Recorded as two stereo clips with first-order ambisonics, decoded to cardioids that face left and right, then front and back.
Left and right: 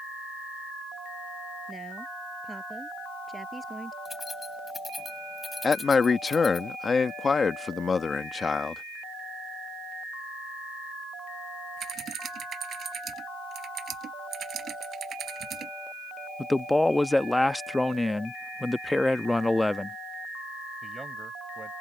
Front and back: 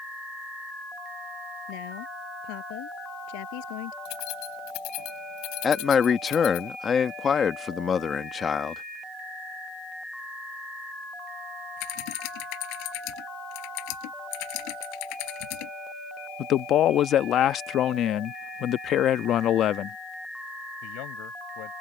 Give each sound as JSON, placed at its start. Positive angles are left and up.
{"t": 1.7, "sound": "a woman speaking", "azimuth_deg": -5}
{"t": 4.0, "sound": "keys jangling", "azimuth_deg": 10}
{"t": 5.6, "sound": "a man speaking", "azimuth_deg": 40}
{"t": 11.8, "sound": "typing on a keyboard", "azimuth_deg": -25}
{"t": 16.4, "sound": "a man speaking", "azimuth_deg": 10}
{"t": 20.8, "sound": "a man speaking", "azimuth_deg": -10}